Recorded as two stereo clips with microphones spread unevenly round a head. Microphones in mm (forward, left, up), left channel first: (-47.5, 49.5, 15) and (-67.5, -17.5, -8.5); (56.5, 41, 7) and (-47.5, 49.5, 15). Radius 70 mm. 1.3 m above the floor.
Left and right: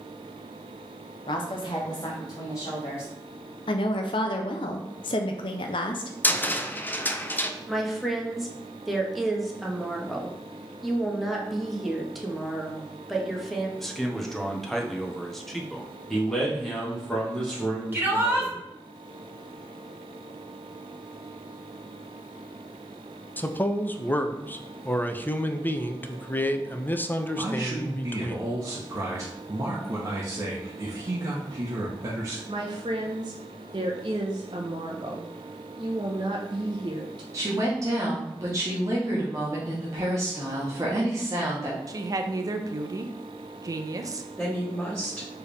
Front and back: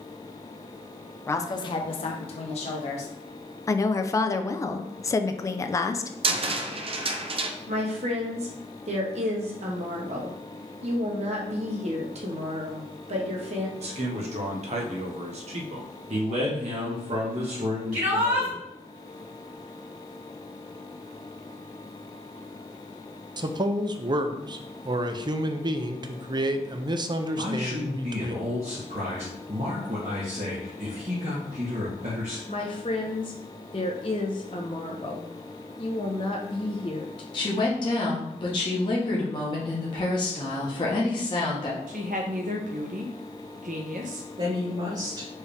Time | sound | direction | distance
1.3 | a woman speaking | 55° left | 0.6 m
3.7 | a woman speaking | 50° left | 0.6 m
6.2 | a cupboard door | 140° left | 0.6 m
7.7 | a woman speaking | 160° left | 1.3 m
13.8 | a man speaking | 170° left | 1.1 m
16.1 | a man speaking | 155° left | 1.4 m
17.9 | a shout | 160° right | 2.5 m
23.4 | a man speaking | 130° left | 0.6 m
27.4 | a man speaking | 140° right | 1.1 m
32.5 | a woman speaking | 60° right | 0.7 m
37.3 | a woman speaking | 55° right | 1.2 m
41.9 | a woman speaking | 145° right | 0.7 m
44.4 | a woman speaking | 140° left | 2 m